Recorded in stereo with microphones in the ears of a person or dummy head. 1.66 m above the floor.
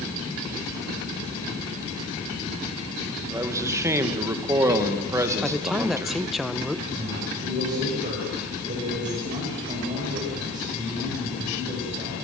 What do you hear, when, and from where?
3.3 s a man speaking: 15° right (ahead or behind), 2 m
5.4 s a man speaking: 5° right (ahead or behind), 1.1 m
6.9 s a man speaking: 40° right (ahead or behind), 8 m